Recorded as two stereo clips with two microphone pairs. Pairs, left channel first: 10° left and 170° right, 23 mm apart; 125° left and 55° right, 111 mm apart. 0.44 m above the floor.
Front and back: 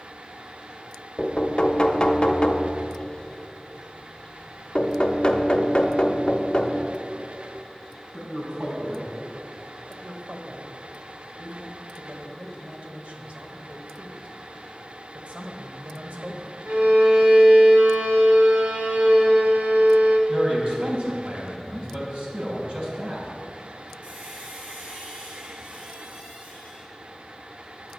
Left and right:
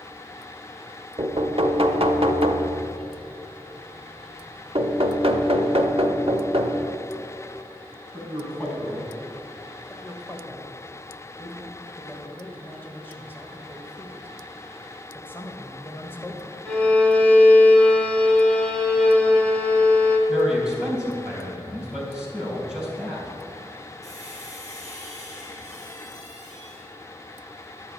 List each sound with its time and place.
1.2 s knocking: 35° right, 0.9 m
8.1 s a man speaking: 155° right, 3.5 m
9.9 s a man speaking: 170° right, 1.6 m
16.6 s a violin: 160° right, 1.6 m
20.3 s a man speaking: 140° right, 3.5 m
24.0 s a squeak: straight behind, 3 m